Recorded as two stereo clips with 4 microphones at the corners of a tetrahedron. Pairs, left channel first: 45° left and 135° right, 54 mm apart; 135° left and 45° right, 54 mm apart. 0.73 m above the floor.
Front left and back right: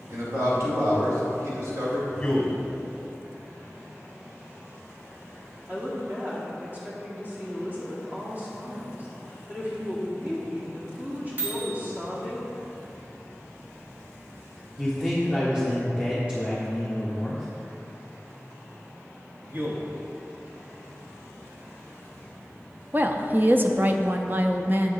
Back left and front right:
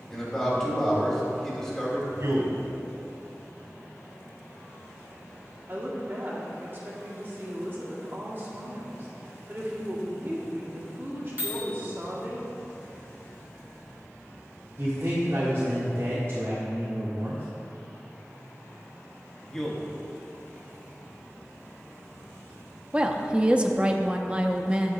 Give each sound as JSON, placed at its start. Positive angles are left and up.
{"t": 0.1, "sound": "a man speaking", "azimuth_deg": -145, "distance_m": 2.0}
{"t": 2.1, "sound": "a man speaking", "azimuth_deg": -30, "distance_m": 1.5}
{"t": 5.7, "sound": "a woman speaking", "azimuth_deg": -85, "distance_m": 1.9}
{"t": 11.4, "sound": "a microwave", "azimuth_deg": -85, "distance_m": 1.3}
{"t": 14.8, "sound": "a man speaking", "azimuth_deg": -65, "distance_m": 1.5}
{"t": 19.4, "sound": "a man speaking", "azimuth_deg": -150, "distance_m": 1.1}
{"t": 22.9, "sound": "a woman speaking", "azimuth_deg": -100, "distance_m": 0.5}